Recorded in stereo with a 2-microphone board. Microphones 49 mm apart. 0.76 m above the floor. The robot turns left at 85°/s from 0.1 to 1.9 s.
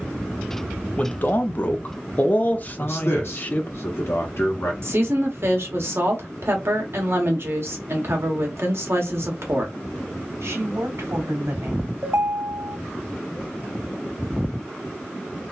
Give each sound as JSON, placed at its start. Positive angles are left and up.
{"t": 1.0, "sound": "a man speaking", "azimuth_deg": 140, "distance_m": 0.6}
{"t": 2.8, "sound": "a man speaking", "side_deg": 60, "distance_m": 1.0}
{"t": 4.8, "sound": "a woman speaking", "side_deg": -60, "distance_m": 1.1}
{"t": 10.4, "sound": "a woman speaking", "side_deg": -70, "distance_m": 1.5}
{"t": 12.0, "sound": "a ringtone", "side_deg": -75, "distance_m": 1.3}